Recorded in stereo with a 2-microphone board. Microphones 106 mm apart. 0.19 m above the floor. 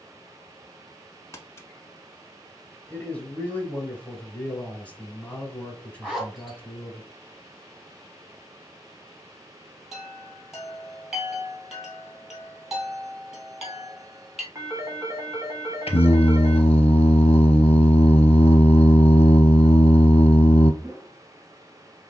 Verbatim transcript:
It is really wonderful to realize the amount of work which has been got through over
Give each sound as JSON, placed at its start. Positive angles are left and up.
{"t": 1.3, "sound": "crumpling", "side_deg": 25, "distance_m": 0.6}
{"t": 2.9, "sound": "a man speaking", "side_deg": 15, "distance_m": 1.1}
{"t": 6.0, "sound": "a zipper", "side_deg": -5, "distance_m": 1.5}
{"t": 9.9, "sound": "a chime", "side_deg": -5, "distance_m": 1.6}
{"t": 14.6, "sound": "a phone ringing", "side_deg": -30, "distance_m": 1.0}
{"t": 15.9, "sound": "singing", "side_deg": 70, "distance_m": 0.6}
{"t": 20.8, "sound": "a whoosh", "side_deg": -5, "distance_m": 3.0}